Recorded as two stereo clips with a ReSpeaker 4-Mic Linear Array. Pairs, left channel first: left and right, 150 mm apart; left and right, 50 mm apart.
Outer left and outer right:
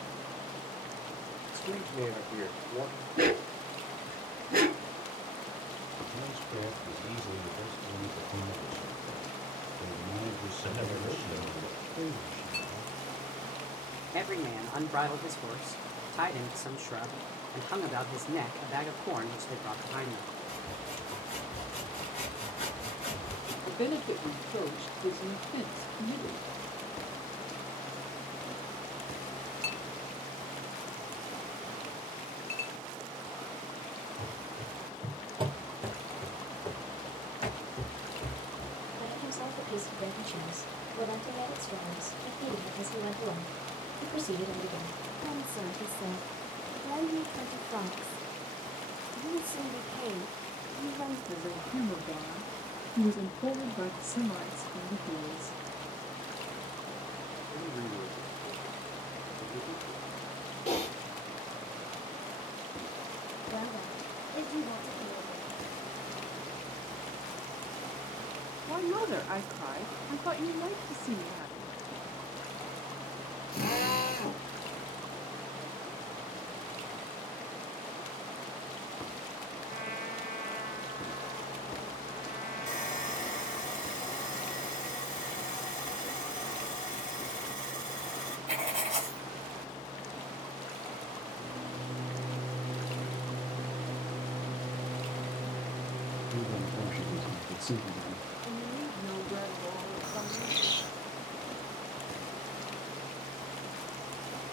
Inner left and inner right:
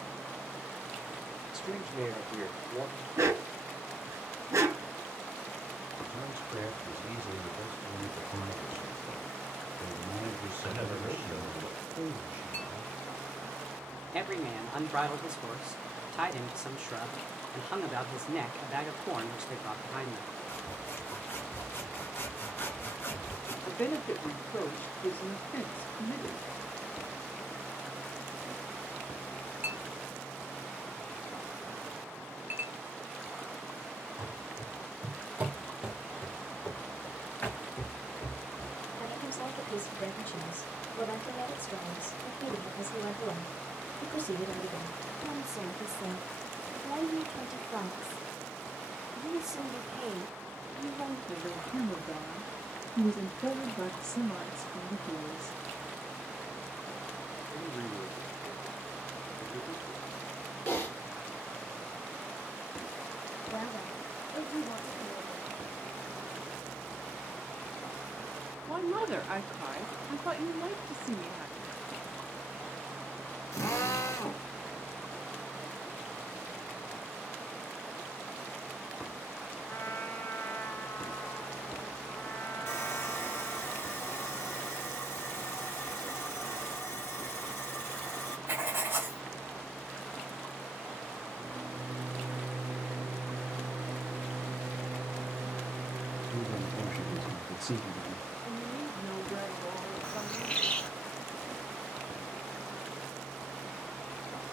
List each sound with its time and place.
1.5 s a man speaking: 15° right (ahead or behind), 1.5 m
3.2 s a dog barking: 75° right (ahead or behind), 0.8 m
6.1 s a man speaking: 45° right (ahead or behind), 1.7 m
10.6 s a man speaking: 40° right (ahead or behind), 1.8 m
12.5 s a clink: 45° left (ahead or behind), 2.0 m
14.1 s a man speaking: 20° right (ahead or behind), 1.0 m
20.5 s sawing: 45° left (ahead or behind), 1.6 m
23.6 s a woman speaking: 40° left (ahead or behind), 0.9 m
29.6 s a clink: 45° right (ahead or behind), 0.6 m
34.2 s running footsteps: 70° right (ahead or behind), 1.3 m; by 38.8 s 50° left (ahead or behind), 2 m
39.0 s a woman speaking: 40° left (ahead or behind), 2 m
45.2 s a woman speaking: 10° right (ahead or behind), 1.0 m
51.3 s a woman speaking: 15° left (ahead or behind), 0.7 m
57.5 s a man speaking: 20° left (ahead or behind), 0.8 m
60.7 s typing on a keyboard: 50° left (ahead or behind), 1.3 m
63.5 s a woman speaking: 45° left (ahead or behind), 2.5 m
68.7 s a woman speaking: 20° right (ahead or behind), 0.7 m
73.5 s a drill: 80° left, 1.0 m
79.7 s a trumpet: 70° left (ahead or behind), 1.0 m
82.7 s sawing: 55° left (ahead or behind), 1.5 m
88.5 s writing: 45° right (ahead or behind), 1.7 m
91.4 s a microwave: 45° right (ahead or behind), 1.2 m
96.3 s a man speaking: centre (ahead or behind), 1.0 m
98.5 s a woman speaking: 10° right (ahead or behind), 1.6 m
100.0 s a bird: 25° left (ahead or behind), 0.8 m